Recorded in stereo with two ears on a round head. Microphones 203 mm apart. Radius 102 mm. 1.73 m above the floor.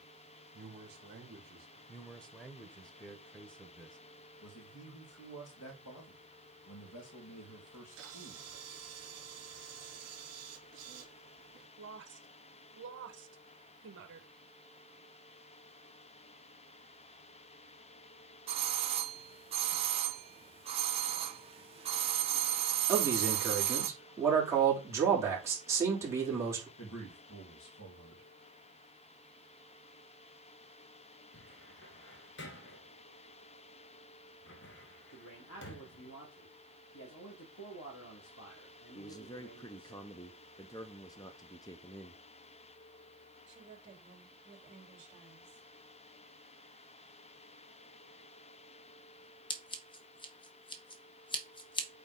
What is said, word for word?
Numerous languages. Numerous languages bear trace of this. Was it he who threw us that bottle when the vessel made her first food? Lost. Lost, he muttered. Of these encouragements, what are called drawbacks seem to be the most... A brief pause followed. He ran afterwards from watching. He has only to pour water on his fire. And it was a very pretty comedy, but Durham was not to be taken in. She looked at him with anguished eyes.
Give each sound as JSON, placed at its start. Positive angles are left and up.
{"t": 0.5, "sound": "a man speaking", "side_deg": -45, "distance_m": 2.5}
{"t": 1.9, "sound": "a man speaking", "side_deg": 5, "distance_m": 0.9}
{"t": 4.4, "sound": "a man speaking", "side_deg": 75, "distance_m": 2.0}
{"t": 7.7, "sound": "a camera shutter", "side_deg": -55, "distance_m": 3.5}
{"t": 11.8, "sound": "a woman speaking", "side_deg": -55, "distance_m": 1.5}
{"t": 18.5, "sound": "a doorbell", "side_deg": -25, "distance_m": 0.6}
{"t": 22.9, "sound": "a man speaking", "side_deg": -15, "distance_m": 3.5}
{"t": 26.8, "sound": "a man speaking", "side_deg": 65, "distance_m": 2.0}
{"t": 31.3, "sound": "a cupboard door", "side_deg": 50, "distance_m": 1.1}
{"t": 35.1, "sound": "a man speaking", "side_deg": 70, "distance_m": 1.6}
{"t": 39.0, "sound": "a man speaking", "side_deg": 15, "distance_m": 0.5}
{"t": 43.5, "sound": "a woman speaking", "side_deg": -25, "distance_m": 4.0}
{"t": 49.5, "sound": "scissors", "side_deg": 20, "distance_m": 1.0}